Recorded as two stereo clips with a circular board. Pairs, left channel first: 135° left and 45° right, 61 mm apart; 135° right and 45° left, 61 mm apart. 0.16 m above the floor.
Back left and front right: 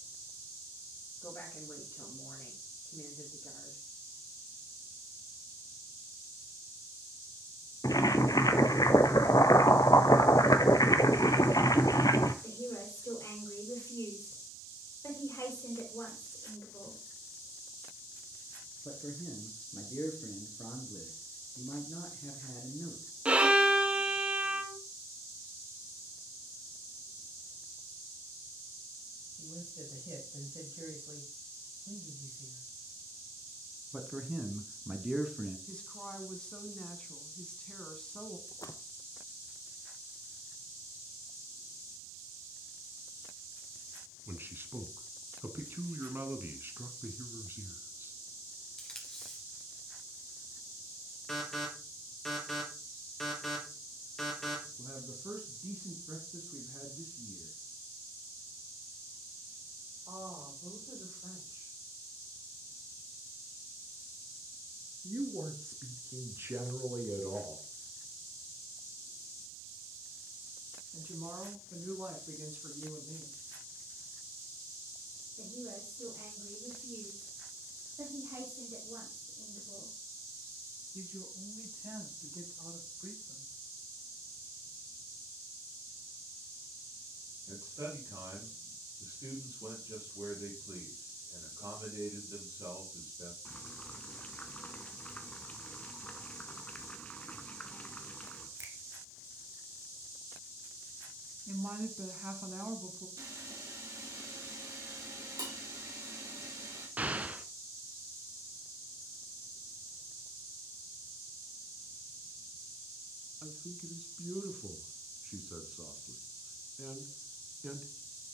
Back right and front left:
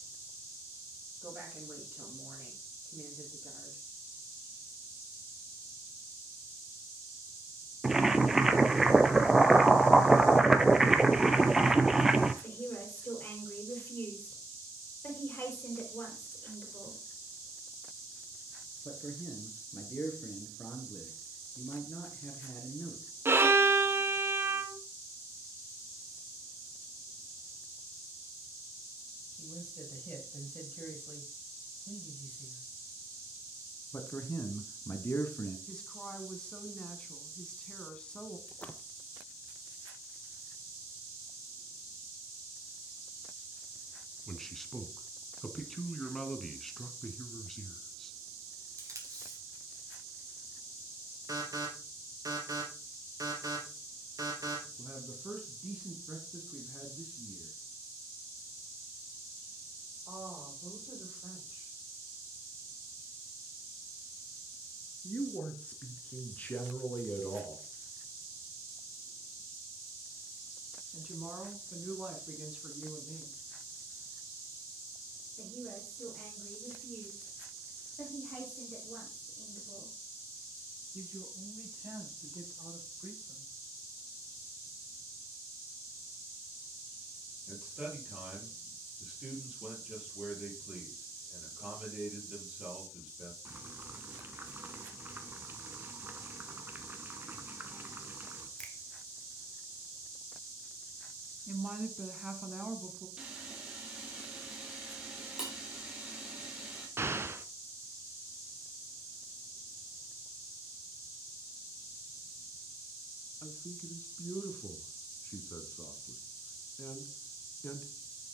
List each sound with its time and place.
1.2 s a woman speaking: 95° left, 4.5 m
7.8 s boiling: 130° left, 0.7 m
12.4 s a woman speaking: 165° left, 4.5 m
18.9 s a man speaking: 170° left, 2.5 m
23.2 s a violin: 20° left, 1.0 m
29.4 s a man speaking: 70° right, 5 m
33.9 s a man speaking: 115° right, 1.3 m
35.7 s a woman speaking: straight behind, 1.4 m
38.5 s a splash: 155° left, 0.6 m
44.3 s a man speaking: 50° right, 1.3 m
48.8 s tape being pulled: 55° left, 3.5 m
51.3 s an alarm: 50° left, 4 m
54.8 s a man speaking: 30° right, 1.8 m
60.0 s a woman speaking: 20° right, 6.5 m
65.0 s a man speaking: 80° right, 2 m
70.9 s a woman speaking: 20° right, 1.7 m
75.4 s a woman speaking: 50° right, 4 m
80.9 s a man speaking: 5° right, 5 m
87.5 s a man speaking: 25° right, 4.5 m
93.5 s boiling: 80° left, 1.3 m
98.6 s a finger snap: 70° right, 1.4 m
101.5 s a woman speaking: 15° right, 1.2 m
103.2 s a camera shutter: 30° right, 4 m
107.0 s an explosion: 15° left, 0.8 m
113.4 s a man speaking: 115° right, 1.4 m